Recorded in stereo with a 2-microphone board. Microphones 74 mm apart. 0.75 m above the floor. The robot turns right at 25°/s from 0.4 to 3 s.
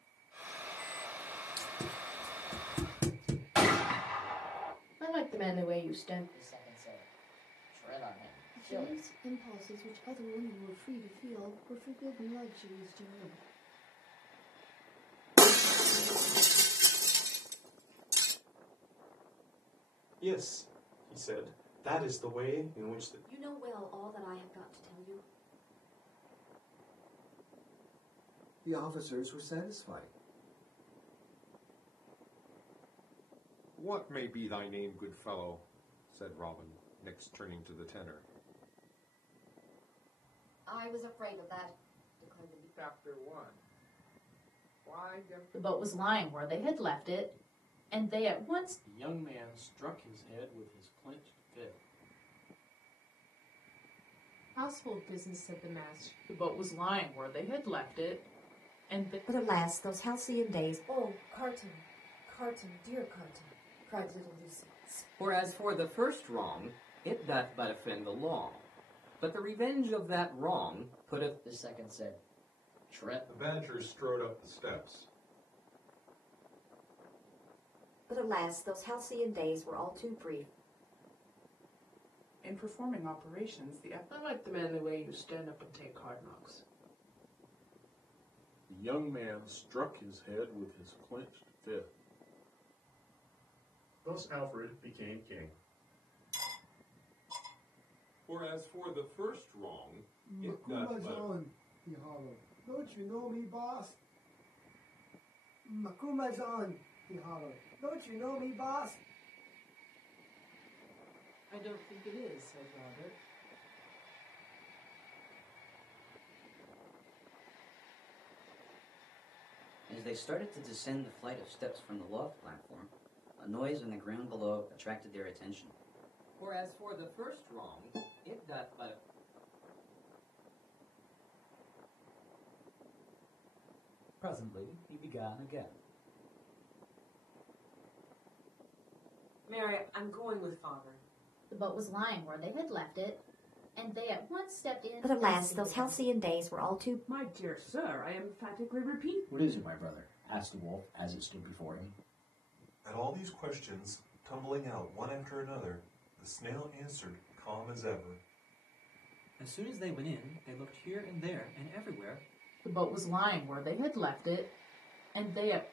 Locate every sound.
1.6 s tape being pulled: 70° right (ahead or behind), 0.8 m; by 3.4 s 40° right (ahead or behind), 0.8 m
3.5 s a gunshot: 5° right (ahead or behind), 2 m
5.0 s a woman speaking: centre (ahead or behind), 1.6 m
6.3 s a man speaking: 40° right (ahead or behind), 2.5 m
8.6 s a woman speaking: 25° right (ahead or behind), 0.9 m
15.4 s breaking glass: 45° right (ahead or behind), 0.5 m
20.2 s a man speaking: 10° right (ahead or behind), 1.8 m
23.3 s a woman speaking: 10° right (ahead or behind), 2 m
28.6 s a man speaking: 60° right (ahead or behind), 1.2 m
33.8 s a man speaking: 30° left (ahead or behind), 0.5 m
40.7 s a woman speaking: 60° right (ahead or behind), 1.7 m
42.8 s a man speaking: 30° right (ahead or behind), 2 m
45.5 s a woman speaking: 5° right (ahead or behind), 1.6 m
48.9 s a man speaking: centre (ahead or behind), 2 m
54.6 s a woman speaking: 55° right (ahead or behind), 1.1 m
56.3 s a woman speaking: 15° left (ahead or behind), 0.7 m
59.3 s a woman speaking: 40° left (ahead or behind), 0.6 m
60.9 s a woman speaking: 35° right (ahead or behind), 2.5 m
65.2 s a man speaking: 35° right (ahead or behind), 0.9 m
71.5 s a man speaking: 15° right (ahead or behind), 1.2 m
73.3 s a man speaking: 45° right (ahead or behind), 2.5 m
78.1 s a woman speaking: 30° right (ahead or behind), 2 m
82.4 s a woman speaking: 5° right (ahead or behind), 2.0 m
84.1 s a woman speaking: 20° right (ahead or behind), 2 m
88.7 s a man speaking: 45° right (ahead or behind), 1.3 m
94.0 s a man speaking: 40° right (ahead or behind), 2 m
96.3 s cutlery clinking: 55° right (ahead or behind), 1.6 m
98.3 s a man speaking: 25° right (ahead or behind), 2.0 m
100.3 s a man speaking: 55° right (ahead or behind), 0.9 m
105.7 s a man speaking: 35° right (ahead or behind), 1.8 m
111.5 s a woman speaking: 10° left (ahead or behind), 1.2 m
119.9 s a man speaking: centre (ahead or behind), 1.2 m
126.4 s a man speaking: 45° right (ahead or behind), 2 m
128.0 s a guitar: 55° right (ahead or behind), 1.3 m
134.2 s a man speaking: 35° left (ahead or behind), 0.9 m
139.5 s a woman speaking: 60° right (ahead or behind), 1.5 m
141.5 s a woman speaking: 60° right (ahead or behind), 1.5 m
145.0 s a woman speaking: 25° right (ahead or behind), 0.7 m
147.1 s a woman speaking: 45° right (ahead or behind), 0.8 m
149.3 s a man speaking: 65° right (ahead or behind), 1.1 m
152.8 s a man speaking: 35° right (ahead or behind), 2.5 m
159.4 s a man speaking: 20° right (ahead or behind), 1.3 m
162.7 s a woman speaking: 50° right (ahead or behind), 0.7 m